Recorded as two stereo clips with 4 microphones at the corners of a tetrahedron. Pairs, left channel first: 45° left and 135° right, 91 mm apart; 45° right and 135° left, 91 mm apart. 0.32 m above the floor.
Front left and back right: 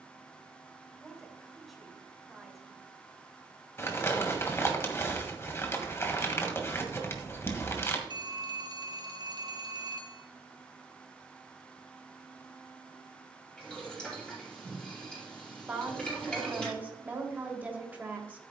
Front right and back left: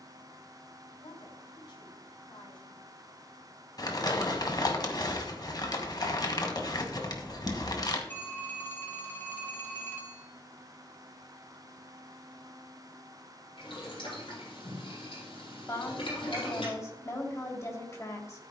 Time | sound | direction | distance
1.0 | a woman speaking | 45° right | 3 m
3.8 | crumpling | 10° right | 1.5 m
8.1 | a phone ringing | 110° right | 1.7 m
13.6 | boiling | 35° right | 5 m
15.7 | a woman speaking | 75° right | 1.7 m